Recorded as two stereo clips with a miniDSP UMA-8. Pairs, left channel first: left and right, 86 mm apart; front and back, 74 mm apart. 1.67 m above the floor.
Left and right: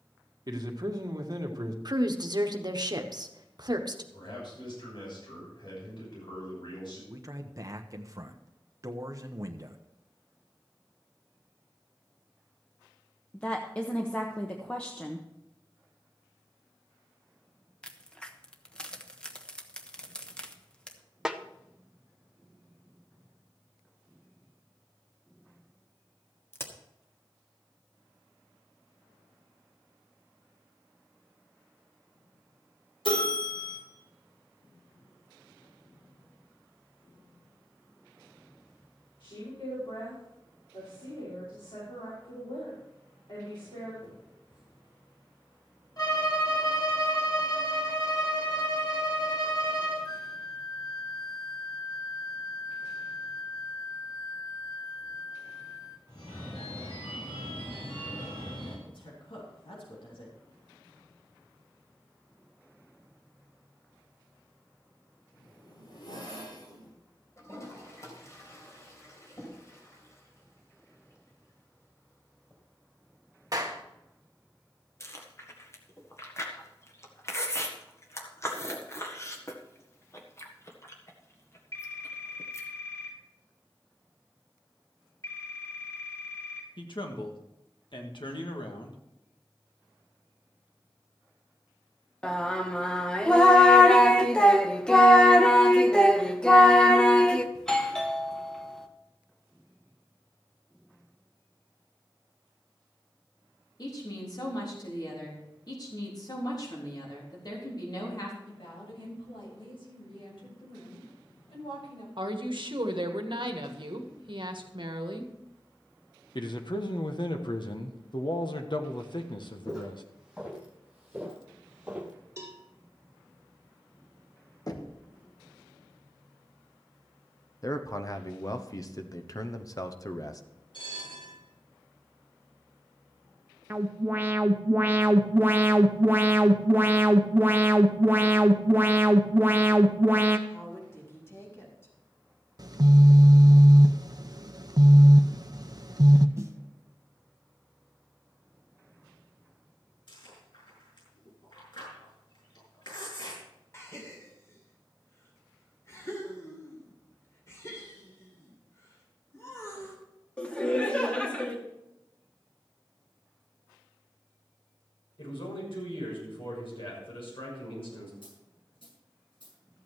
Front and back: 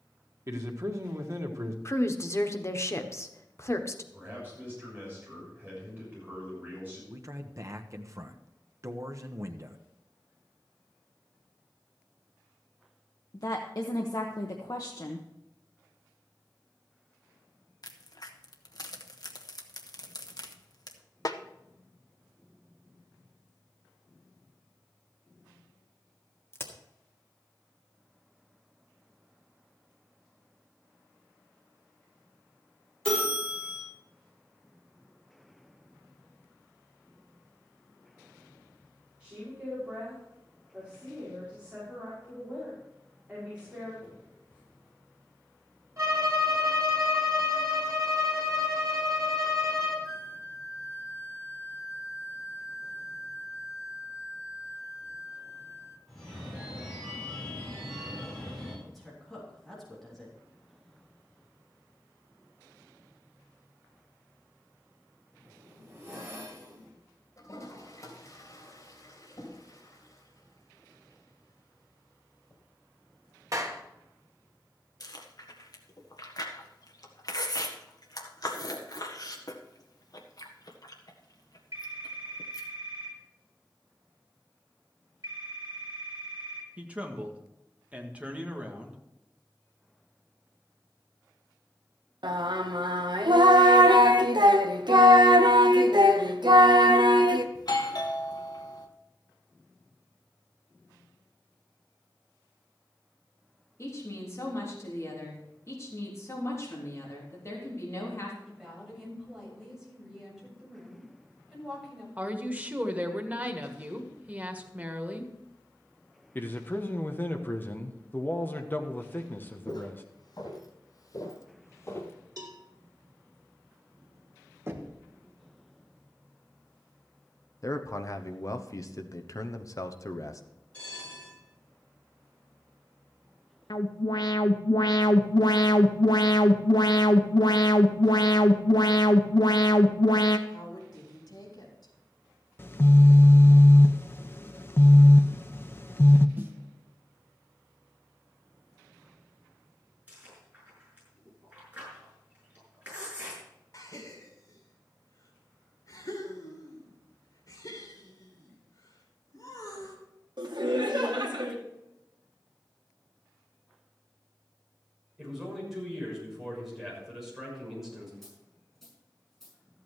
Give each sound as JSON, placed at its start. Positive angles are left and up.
{"t": 0.5, "sound": "a man speaking", "azimuth_deg": -135, "distance_m": 1.7}
{"t": 1.9, "sound": "a woman speaking", "azimuth_deg": -50, "distance_m": 1.2}
{"t": 4.1, "sound": "a man speaking", "azimuth_deg": 115, "distance_m": 7.0}
{"t": 7.1, "sound": "a man speaking", "azimuth_deg": -135, "distance_m": 0.9}
{"t": 13.3, "sound": "a woman speaking", "azimuth_deg": 20, "distance_m": 1.1}
{"t": 17.8, "sound": "a crack", "azimuth_deg": 15, "distance_m": 1.1}
{"t": 21.2, "sound": "a snare drum", "azimuth_deg": -10, "distance_m": 0.8}
{"t": 26.5, "sound": "a crack", "azimuth_deg": 40, "distance_m": 1.4}
{"t": 33.0, "sound": "a bell", "azimuth_deg": 75, "distance_m": 6.5}
{"t": 39.2, "sound": "a woman speaking", "azimuth_deg": 110, "distance_m": 5.5}
{"t": 44.0, "sound": "a finger snap", "azimuth_deg": 115, "distance_m": 5.5}
{"t": 46.0, "sound": "a violin", "azimuth_deg": 130, "distance_m": 5.0}
{"t": 50.0, "sound": "a flute", "azimuth_deg": 50, "distance_m": 0.9}
{"t": 56.1, "sound": "a phone ringing", "azimuth_deg": 85, "distance_m": 4.5}
{"t": 58.9, "sound": "a woman speaking", "azimuth_deg": 85, "distance_m": 3.0}
{"t": 65.3, "sound": "a zipper", "azimuth_deg": 120, "distance_m": 7.0}
{"t": 67.4, "sound": "a toilet flushing", "azimuth_deg": 40, "distance_m": 3.5}
{"t": 73.5, "sound": "a clap", "azimuth_deg": -135, "distance_m": 1.4}
{"t": 75.0, "sound": "chewing", "azimuth_deg": 35, "distance_m": 1.6}
{"t": 81.7, "sound": "a phone ringing", "azimuth_deg": 140, "distance_m": 3.0}
{"t": 86.8, "sound": "a man speaking", "azimuth_deg": 110, "distance_m": 1.8}
{"t": 92.2, "sound": "singing", "azimuth_deg": 170, "distance_m": 0.9}
{"t": 97.5, "sound": "a doorbell", "azimuth_deg": 10, "distance_m": 1.2}
{"t": 103.8, "sound": "a woman speaking", "azimuth_deg": 50, "distance_m": 3.5}
{"t": 108.5, "sound": "a woman speaking", "azimuth_deg": 95, "distance_m": 7.5}
{"t": 112.2, "sound": "a woman speaking", "azimuth_deg": -110, "distance_m": 1.5}
{"t": 116.3, "sound": "a man speaking", "azimuth_deg": 65, "distance_m": 1.3}
{"t": 119.7, "sound": "footsteps", "azimuth_deg": 0, "distance_m": 4.0}
{"t": 122.4, "sound": "a cowbell", "azimuth_deg": -140, "distance_m": 2.0}
{"t": 124.7, "sound": "knocking", "azimuth_deg": 130, "distance_m": 1.2}
{"t": 127.6, "sound": "a man speaking", "azimuth_deg": 45, "distance_m": 1.0}
{"t": 130.7, "sound": "a bell", "azimuth_deg": 75, "distance_m": 8.0}
{"t": 133.7, "sound": "an alarm", "azimuth_deg": -25, "distance_m": 0.8}
{"t": 140.5, "sound": "a woman speaking", "azimuth_deg": 30, "distance_m": 3.5}
{"t": 142.6, "sound": "a phone buzzing", "azimuth_deg": -55, "distance_m": 0.7}
{"t": 146.4, "sound": "a snare drum", "azimuth_deg": -125, "distance_m": 0.8}
{"t": 150.1, "sound": "chewing", "azimuth_deg": 115, "distance_m": 6.5}
{"t": 153.7, "sound": "a gasp", "azimuth_deg": 35, "distance_m": 3.0}
{"t": 160.4, "sound": "laughter", "azimuth_deg": 170, "distance_m": 2.0}
{"t": 165.2, "sound": "a man speaking", "azimuth_deg": 95, "distance_m": 6.5}
{"t": 168.2, "sound": "a dropped coin", "azimuth_deg": 85, "distance_m": 7.0}